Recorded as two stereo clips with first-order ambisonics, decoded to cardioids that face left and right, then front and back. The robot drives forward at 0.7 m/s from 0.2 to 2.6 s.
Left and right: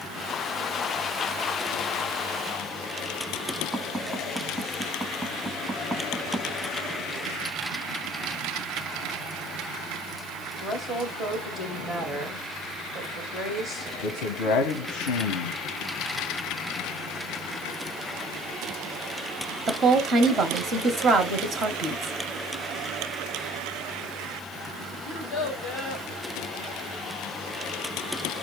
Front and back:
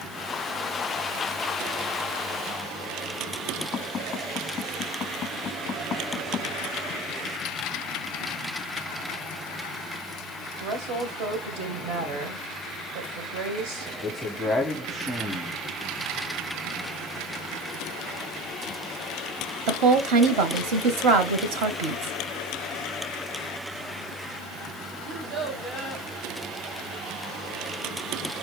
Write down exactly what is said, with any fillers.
Less old folk, it didn't matter. But for Grace, it's a dragging shame. The whole tiny body seemed to throb with its heartbeats.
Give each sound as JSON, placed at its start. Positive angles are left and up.
{"t": 3.7, "sound": "tapping", "azimuth_deg": -10, "distance_m": 0.8}
{"t": 10.6, "sound": "a woman speaking", "azimuth_deg": -175, "distance_m": 1.5}
{"t": 14.0, "sound": "a man speaking", "azimuth_deg": 95, "distance_m": 0.8}
{"t": 19.7, "sound": "a woman speaking", "azimuth_deg": -165, "distance_m": 1.0}
{"t": 25.1, "sound": "a child speaking", "azimuth_deg": 130, "distance_m": 2.0}